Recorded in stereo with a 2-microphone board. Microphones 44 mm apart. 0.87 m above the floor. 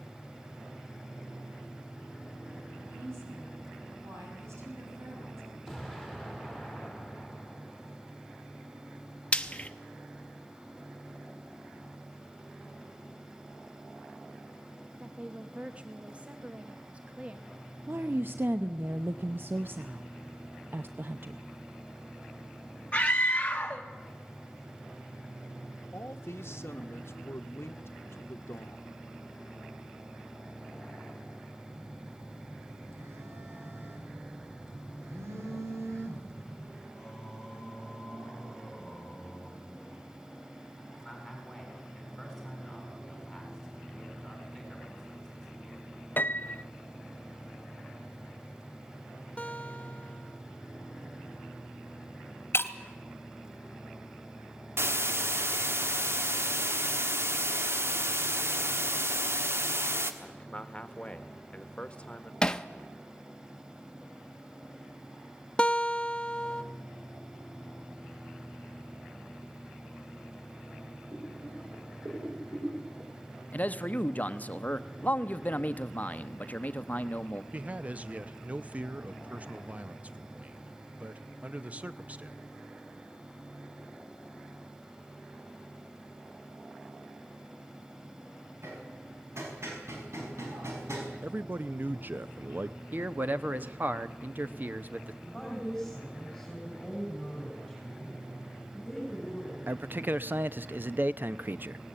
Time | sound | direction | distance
2.9 | a woman speaking | 85° right | 5 m
5.7 | an explosion | 10° right (ahead or behind) | 4.5 m
9.3 | frying | 25° left (ahead or behind) | 0.9 m
15.0 | a woman speaking | 25° right (ahead or behind) | 1.1 m
17.9 | a woman speaking | 55° right (ahead or behind) | 0.7 m
22.9 | a scream | 30° left (ahead or behind) | 1.1 m
25.9 | a man speaking | 65° left (ahead or behind) | 0.9 m
31.7 | a phone buzzing | 85° right | 3 m
36.9 | singing | 5° right (ahead or behind) | 4.5 m
40.8 | a man speaking | 5° right (ahead or behind) | 8 m
46.2 | a piano | 45° left (ahead or behind) | 0.5 m
49.4 | a guitar | 25° left (ahead or behind) | 1.4 m
52.5 | breaking glass | 60° left (ahead or behind) | 1.2 m
54.8 | a hiss | 70° right (ahead or behind) | 1.4 m
60.2 | a man speaking | 25° left (ahead or behind) | 1.4 m
62.4 | hammering | 20° left (ahead or behind) | 0.7 m
65.6 | a guitar | 15° left (ahead or behind) | 0.9 m
71.1 | boiling | 60° right (ahead or behind) | 5 m
73.5 | a man speaking | 35° left (ahead or behind) | 0.8 m
77.5 | a man speaking | 30° right (ahead or behind) | 0.7 m
88.6 | hammering | 90° right | 5.5 m
91.2 | a man speaking | 45° right (ahead or behind) | 0.5 m
92.9 | a man speaking | 40° right (ahead or behind) | 1.0 m
95.2 | a woman speaking | 5° left (ahead or behind) | 5.5 m
99.7 | a man speaking | 50° right (ahead or behind) | 0.6 m